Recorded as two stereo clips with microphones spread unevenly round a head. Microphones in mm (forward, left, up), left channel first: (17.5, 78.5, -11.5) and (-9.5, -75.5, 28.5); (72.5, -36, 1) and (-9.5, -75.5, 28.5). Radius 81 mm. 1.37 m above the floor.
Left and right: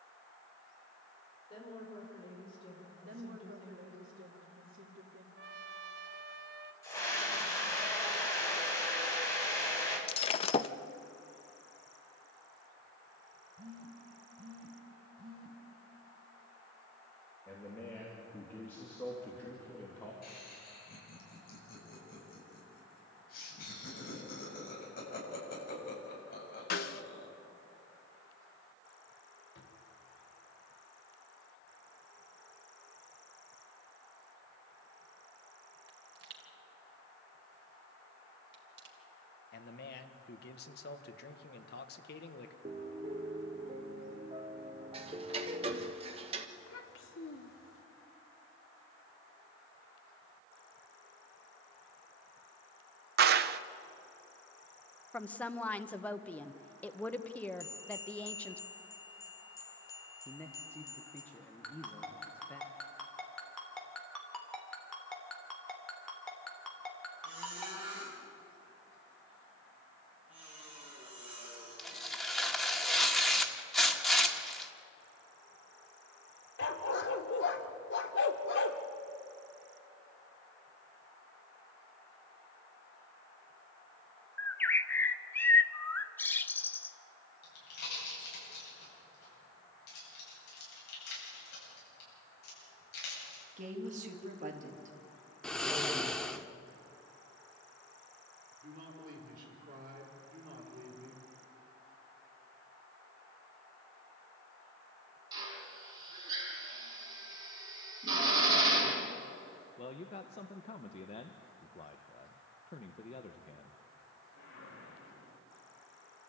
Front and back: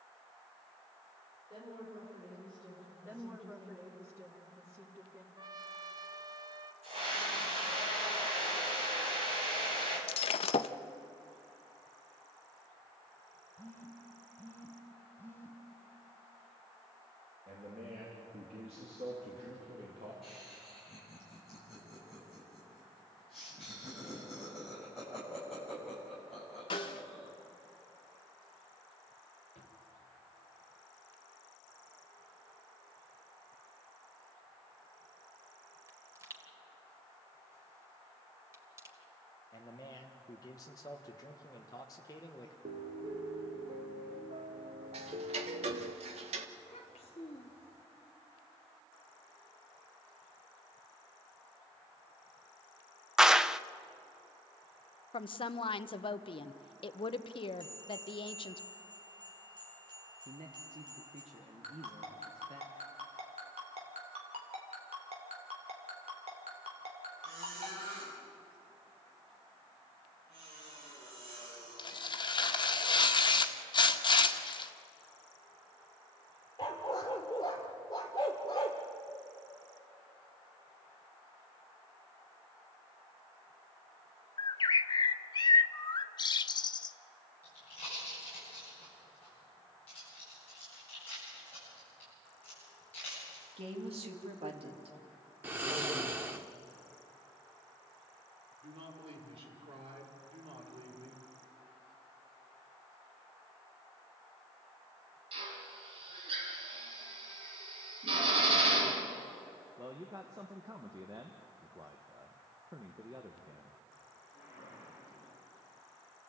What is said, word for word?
Then what was the lady step Then what was the significant? lady step significant? And the man who gives himself to drinking and talking? And the man who gives himself to drinking intoxicating liquor. From some lines of opium, it would appear that the ancients... He next sees the creature and the easel on its back. Game was super abundant. Do not leave me, she cried. Do not leave me. Well, you got something coming to you then, replied Fred, turning to the others again.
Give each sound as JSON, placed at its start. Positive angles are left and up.
{"t": 1.5, "sound": "a woman speaking", "azimuth_deg": 145, "distance_m": 5.0}
{"t": 3.0, "sound": "a woman speaking", "azimuth_deg": -85, "distance_m": 2.5}
{"t": 5.4, "sound": "a trumpet", "azimuth_deg": -115, "distance_m": 1.0}
{"t": 6.8, "sound": "a scream", "azimuth_deg": 155, "distance_m": 7.0}
{"t": 10.1, "sound": "breaking glass", "azimuth_deg": 20, "distance_m": 0.7}
{"t": 13.6, "sound": "a phone buzzing", "azimuth_deg": -50, "distance_m": 2.5}
{"t": 17.5, "sound": "a man speaking", "azimuth_deg": 160, "distance_m": 3.0}
{"t": 20.2, "sound": "laughter", "azimuth_deg": 115, "distance_m": 7.0}
{"t": 26.7, "sound": "a snare drum", "azimuth_deg": 70, "distance_m": 1.1}
{"t": 29.6, "sound": "a drawer", "azimuth_deg": 60, "distance_m": 2.0}
{"t": 35.9, "sound": "a pop", "azimuth_deg": -105, "distance_m": 3.0}
{"t": 39.5, "sound": "a man speaking", "azimuth_deg": 80, "distance_m": 1.5}
{"t": 42.6, "sound": "a piano", "azimuth_deg": -160, "distance_m": 1.2}
{"t": 44.9, "sound": "ticking", "azimuth_deg": -155, "distance_m": 1.5}
{"t": 46.6, "sound": "a child speaking", "azimuth_deg": 80, "distance_m": 1.8}
{"t": 53.2, "sound": "a clap", "azimuth_deg": -70, "distance_m": 0.8}
{"t": 55.1, "sound": "a woman speaking", "azimuth_deg": 0, "distance_m": 0.9}
{"t": 57.6, "sound": "a bell", "azimuth_deg": 155, "distance_m": 2.0}
{"t": 60.2, "sound": "a man speaking", "azimuth_deg": 155, "distance_m": 1.4}
{"t": 61.6, "sound": "a ringtone", "azimuth_deg": 170, "distance_m": 3.0}
{"t": 67.2, "sound": "a squeak", "azimuth_deg": 180, "distance_m": 8.5}
{"t": 71.8, "sound": "tearing paper", "azimuth_deg": -10, "distance_m": 1.6}
{"t": 76.6, "sound": "a dog barking", "azimuth_deg": 100, "distance_m": 1.4}
{"t": 84.4, "sound": "a bird", "azimuth_deg": -10, "distance_m": 0.6}
{"t": 87.4, "sound": "a pop", "azimuth_deg": 105, "distance_m": 9.5}
{"t": 93.6, "sound": "a woman speaking", "azimuth_deg": -145, "distance_m": 2.5}
{"t": 95.4, "sound": "snoring", "azimuth_deg": -175, "distance_m": 1.1}
{"t": 98.6, "sound": "a man speaking", "azimuth_deg": -140, "distance_m": 4.5}
{"t": 105.3, "sound": "a drill", "azimuth_deg": -165, "distance_m": 5.5}
{"t": 109.8, "sound": "a man speaking", "azimuth_deg": 140, "distance_m": 0.9}
{"t": 114.3, "sound": "a whoosh", "azimuth_deg": 70, "distance_m": 7.0}